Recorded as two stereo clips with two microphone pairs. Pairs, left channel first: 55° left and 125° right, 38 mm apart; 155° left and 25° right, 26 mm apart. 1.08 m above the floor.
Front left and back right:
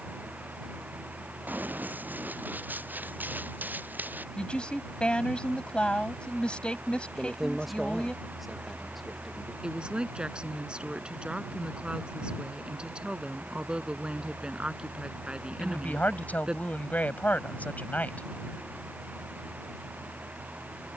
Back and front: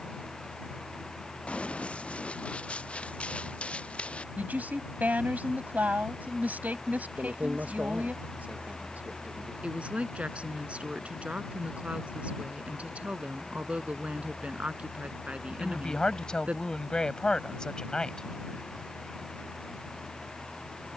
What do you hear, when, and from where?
1.5 s running footsteps: 155° right
4.4 s a woman speaking: 5° right
7.2 s a man speaking: 35° right
9.6 s a woman speaking: 60° right
15.6 s a woman speaking: 100° left